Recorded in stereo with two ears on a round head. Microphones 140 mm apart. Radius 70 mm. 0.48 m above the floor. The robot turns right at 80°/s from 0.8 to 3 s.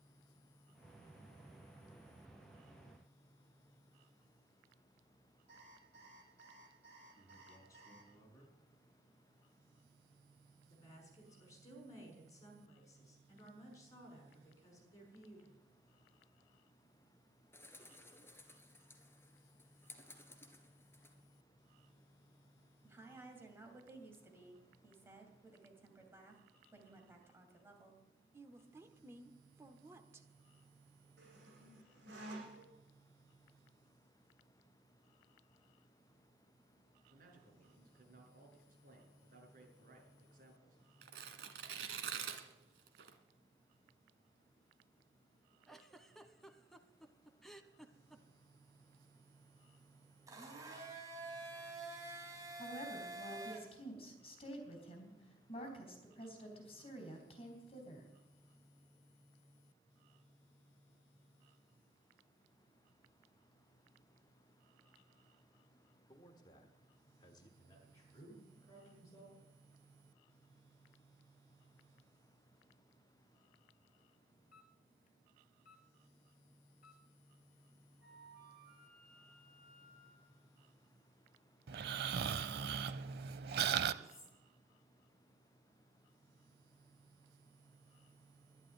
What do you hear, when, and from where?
5.5 s an alarm clock: 40° right (ahead or behind), 8 m
7.2 s a man speaking: 20° left (ahead or behind), 4 m
10.7 s a woman speaking: 20° left (ahead or behind), 6 m
17.5 s a bird: 15° left (ahead or behind), 1.5 m
22.8 s a woman speaking: 15° right (ahead or behind), 2.5 m
28.3 s a woman speaking: 15° right (ahead or behind), 1.4 m
31.2 s a squeak: 80° right, 9 m
37.1 s a man speaking: 60° right (ahead or behind), 5.5 m
41.0 s tearing paper: 75° right (ahead or behind), 1.9 m
45.7 s a giggle: 5° left (ahead or behind), 0.8 m
50.3 s a blender: 20° right (ahead or behind), 3 m
52.6 s a woman speaking: 35° left (ahead or behind), 3.5 m
66.1 s a man speaking: 25° left (ahead or behind), 1.6 m
67.6 s a man speaking: 20° left (ahead or behind), 7.5 m
74.5 s a camera shutter: 50° left (ahead or behind), 1.4 m
78.0 s a flute: 10° right (ahead or behind), 8 m
81.7 s snoring: 70° right (ahead or behind), 0.7 m
84.0 s cutlery clinking: 20° left (ahead or behind), 6.5 m